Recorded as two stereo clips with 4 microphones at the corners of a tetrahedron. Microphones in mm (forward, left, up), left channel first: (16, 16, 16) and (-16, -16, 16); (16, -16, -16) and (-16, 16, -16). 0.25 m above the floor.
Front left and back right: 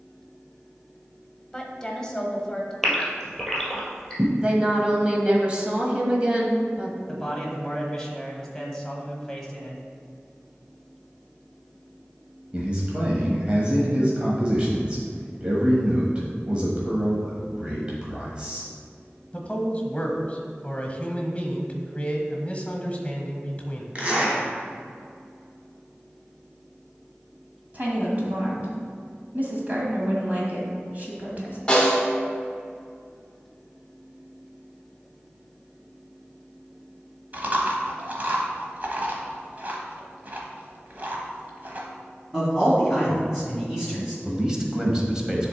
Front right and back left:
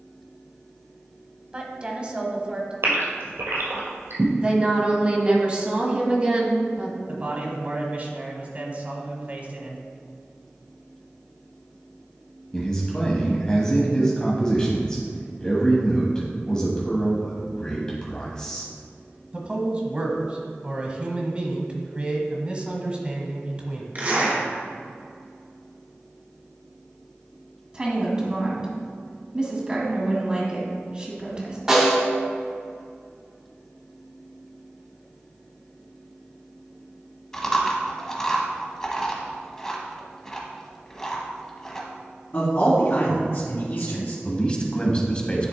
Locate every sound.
1.5 s a woman speaking: 100° left, 1.1 m
2.8 s a gasp: 135° left, 1.9 m
4.4 s a woman speaking: 175° left, 1.3 m
7.1 s a man speaking: 120° left, 1.3 m
12.5 s a man speaking: 95° right, 1.1 m
19.3 s a man speaking: 90° left, 1.2 m
23.9 s a zipper: 170° left, 1.8 m
27.7 s a woman speaking: 165° right, 1.9 m
31.7 s a snare drum: 80° left, 1.6 m
37.3 s chewing: 115° right, 1.1 m
42.3 s a man speaking: 50° right, 1.6 m
44.2 s a man speaking: 75° right, 1.1 m